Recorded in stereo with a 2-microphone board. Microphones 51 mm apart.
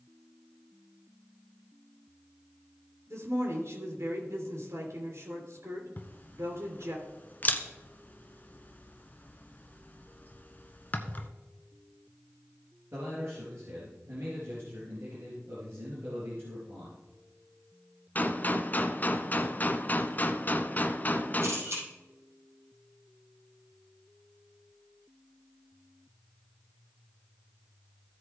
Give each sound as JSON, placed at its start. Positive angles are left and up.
{"t": 3.1, "sound": "a woman speaking", "side_deg": -65, "distance_m": 3.0}
{"t": 6.0, "sound": "a camera shutter", "side_deg": 35, "distance_m": 1.0}
{"t": 12.9, "sound": "a man speaking", "side_deg": -60, "distance_m": 4.5}
{"t": 18.1, "sound": "a gunshot", "side_deg": 35, "distance_m": 0.7}
{"t": 21.4, "sound": "a camera shutter", "side_deg": -60, "distance_m": 4.5}